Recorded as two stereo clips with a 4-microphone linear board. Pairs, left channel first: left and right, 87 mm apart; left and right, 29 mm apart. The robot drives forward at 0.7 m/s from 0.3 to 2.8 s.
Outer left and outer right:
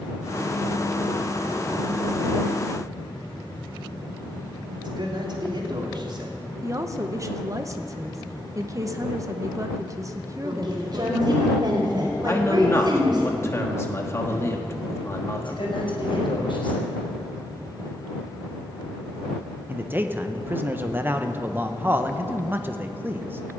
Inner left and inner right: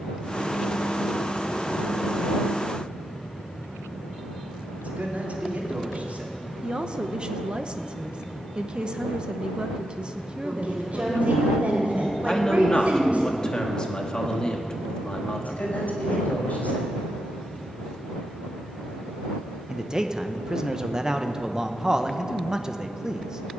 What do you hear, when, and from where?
4.8 s a man speaking: 60° right (ahead or behind), 3 m
6.6 s a woman speaking: 35° right (ahead or behind), 0.9 m
10.4 s a woman speaking: 55° right (ahead or behind), 3.5 m
12.2 s a man speaking: 30° left (ahead or behind), 1.3 m
15.4 s a man speaking: 75° left (ahead or behind), 5 m
19.7 s a man speaking: 25° right (ahead or behind), 1.0 m